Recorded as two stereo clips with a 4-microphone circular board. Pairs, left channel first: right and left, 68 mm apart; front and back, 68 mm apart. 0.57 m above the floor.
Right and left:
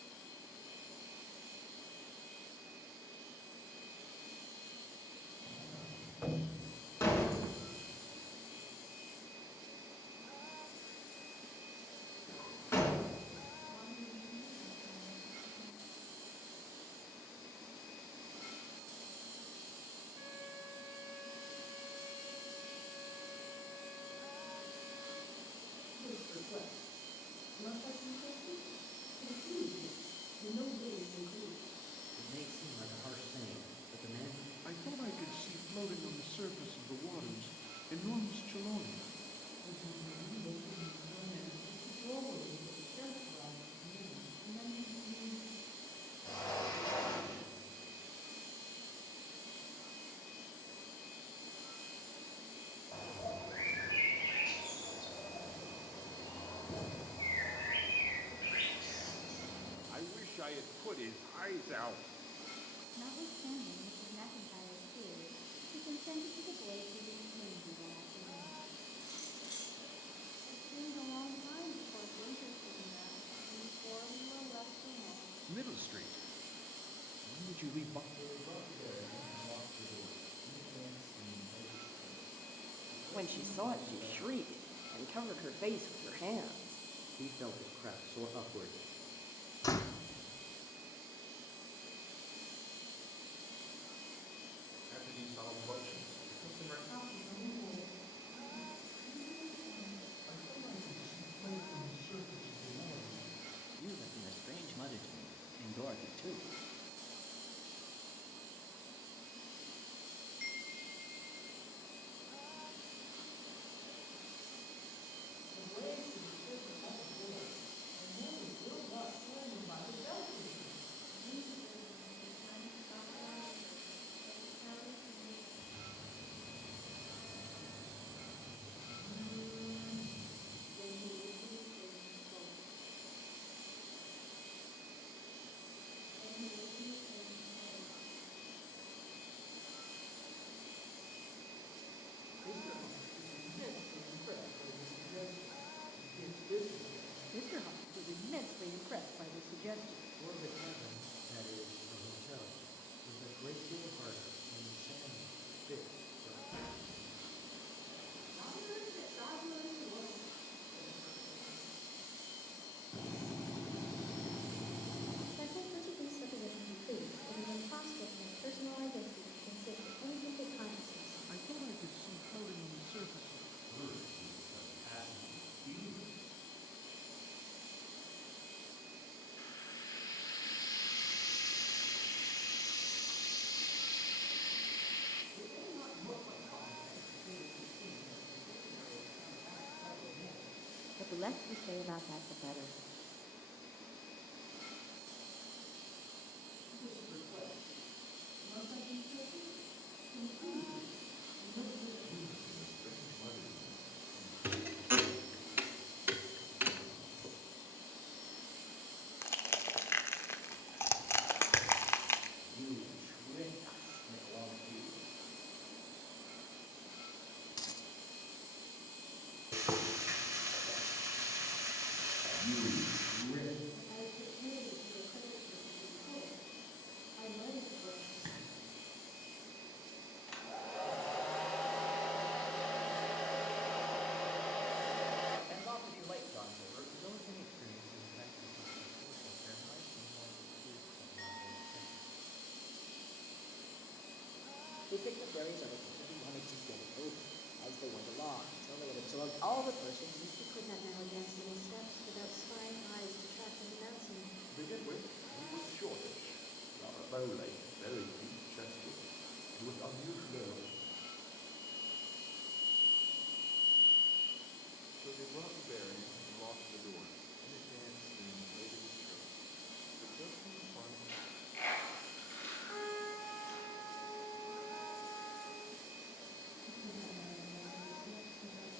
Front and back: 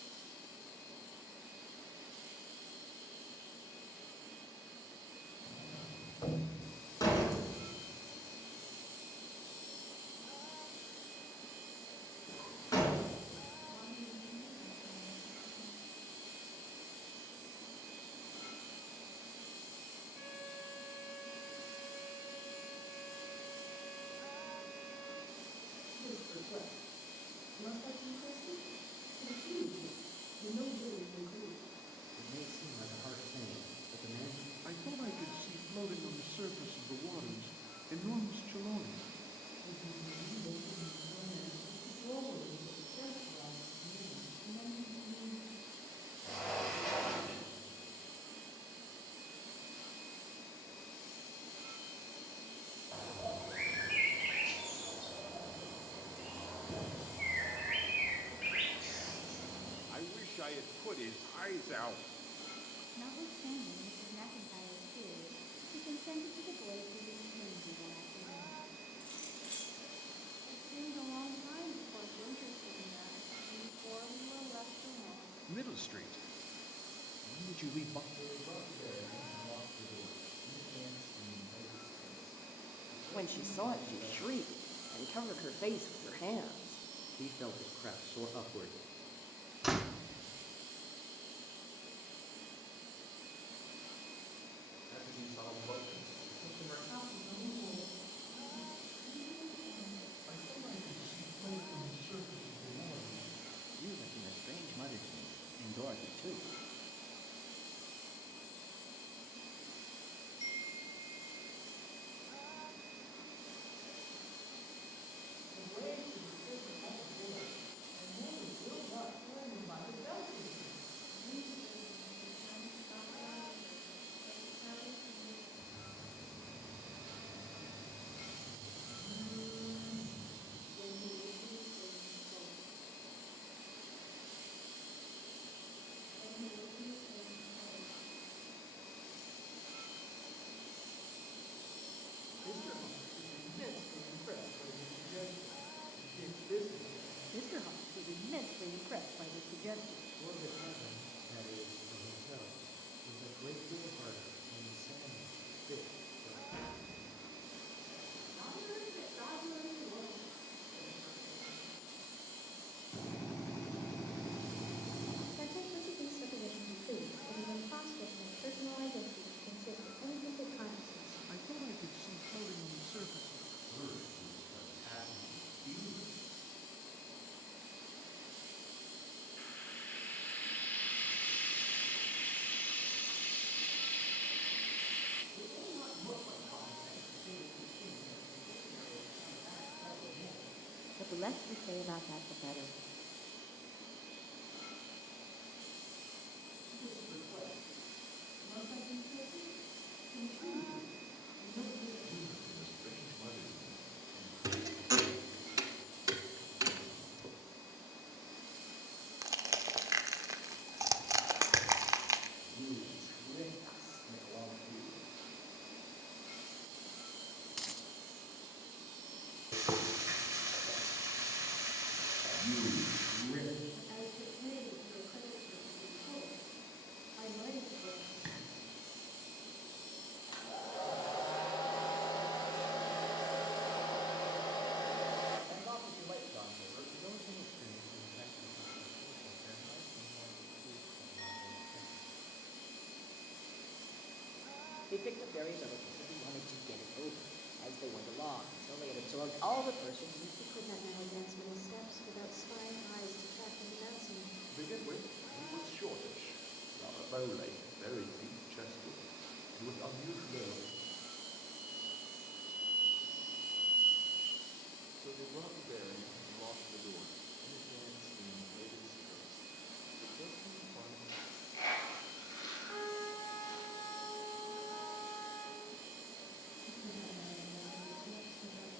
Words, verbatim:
This request must have been preceded, confused, in no way concluded. It may seem like a harsh saying, but the man... I thought I could see floating on the surface of the waters enormous chelonia. I don't believe they could be tormented to forward with just right here, and then continue. I wish I had put his eyes out. Notwithstanding Missus McIntyre's fears, she consented to the boy feeding Lindsay that afternoon. It seemed a long time before Ginger came back, and before we were left alone. Middle Street. When did you leave Buck? They were brought to bed and locked the door. Miss Anne seemed hesitant. When she saw it, she shrieked and covered her face with her hands. He felt his craft soar upward. After these solid functions, the customer copies on the wall. I thought I could see floating on the surface of the waters. You have been a strange mother to me, and Dorothy too. The waves of the surface up before us, and then we build up, carrying them by the belfry. These are the ones about earlier. Carry to me. Then he lifted his gaze slowly. Then he lifted his gaze slowly. Mister Hawks was immensely impressed by this suggestion. If this is the case. Mister Hawks was immensely impressed by this suggestion. For the cabin, that is, the hotel, was a great deal harder than the sandbar, big, rough. Yonder is it, yonder is the road, said the first person. Captain Percy B's supposition concludes it is impossible to make personal identity to consist of anything but consciousness. I thought I could see floating on the surface of Earth with the capacity of feeling. It may not look like common sense to say that these things are from dictionary or come back several names. But the less we say about that, the better. This request must have been pleasant, confusing, and no way. You have been a strange mother to me, and... You tricked us, McLonaghy. As to pay your creditors in full, I might as well. And not that you like John Gilbert, but those inexperienced in practices like social care might be more discreet than those technical. They picked up various other people who wanted to get it over as they went along, until they had absorbed all the persons. He could not now advance many steps without spying eyes to track them advancing. To begin with, he was shortish, rather bow-legged, very deep-chested, and with unusually long. So they brought the bear in and locked the door, and Miss Anne soon waited strokes. But just in the front... He could not now advance many steps without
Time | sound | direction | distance
5.5 | a sliding door | 10° left | 0.8 m
7.0 | a door slam | 40° right | 4 m
13.7 | a woman speaking | 40° right | 3.5 m
20.2 | a violin | 85° left | 7 m
25.9 | a woman speaking | 45° right | 3 m
32.2 | a man speaking | 145° left | 1.4 m
34.6 | a man speaking | 150° right | 1.0 m
39.6 | a woman speaking | 20° right | 2.5 m
46.2 | a sliding door | 80° right | 7 m
52.9 | a bird | 90° right | 3.5 m
59.9 | a man speaking | 55° left | 0.7 m
63.0 | a woman speaking | 110° left | 0.9 m
69.0 | keys jangling | 70° right | 3.5 m
70.4 | a woman speaking | 110° right | 1.3 m
75.5 | a man speaking | 65° left | 0.6 m
78.1 | a man speaking | 85° left | 3 m
83.1 | a woman speaking | 45° left | 0.8 m
87.2 | a man speaking | 70° left | 0.8 m
89.6 | a door slam | 95° right | 0.6 m
94.9 | a man speaking | straight ahead | 2.5 m
96.9 | a woman speaking | 45° right | 4.5 m
100.3 | a man speaking | 105° right | 3 m
103.8 | a man speaking | 150° right | 0.8 m
110.4 | a chime | 165° left | 1.5 m
115.5 | a woman speaking | 65° right | 2.5 m
121.1 | a woman speaking | 55° right | 3.5 m
125.6 | a phone buzzing | 45° right | 6 m
130.7 | a woman speaking | 175° left | 1.9 m
136.2 | a woman speaking | 95° left | 4 m
142.4 | a woman speaking | 85° left | 2 m
147.3 | a woman speaking | 135° left | 1.1 m
150.2 | a man speaking | 155° left | 1.2 m
156.5 | a sliding door | 60° right | 5.5 m
158.3 | a woman speaking | 125° left | 5 m
162.9 | a drill | 50° right | 5 m
165.4 | a woman speaking | 50° right | 1.7 m
171.3 | a man speaking | 120° left | 0.7 m
173.5 | a man speaking | 120° left | 5.5 m
179.4 | frying | 65° right | 0.8 m
185.3 | a man speaking | 110° left | 4.5 m
191.0 | a woman speaking | 25° right | 0.6 m
196.7 | a woman speaking | 95° left | 4 m
202.0 | a man speaking | 110° right | 1.9 m
204.4 | a thud | 150° left | 0.9 m
209.2 | crushing | 140° right | 0.7 m
212.4 | a man speaking | 150° left | 2.5 m
217.5 | a dropped coin | 85° right | 0.7 m
219.5 | frying | 135° left | 1.5 m
222.2 | a man speaking | 75° right | 4 m
223.8 | a woman speaking | 80° right | 4 m
228.0 | a whoosh | 110° left | 2.5 m
230.3 | a hair dryer | 10° right | 2.5 m
235.5 | a man speaking | straight behind | 2 m
236.9 | a man speaking | 160° left | 1.0 m
241.2 | a clink | 25° right | 4.5 m
244.9 | a man speaking | 70° right | 1.0 m
250.4 | a woman speaking | 35° right | 1.6 m
254.5 | a man speaking | 100° right | 1.4 m
260.6 | an explosion | 85° right | 6 m
265.0 | a man speaking | 165° right | 1.3 m
271.1 | a dropped coin | 35° right | 4 m
272.7 | a trumpet | 40° right | 2.5 m
276.7 | a woman speaking | 95° left | 6 m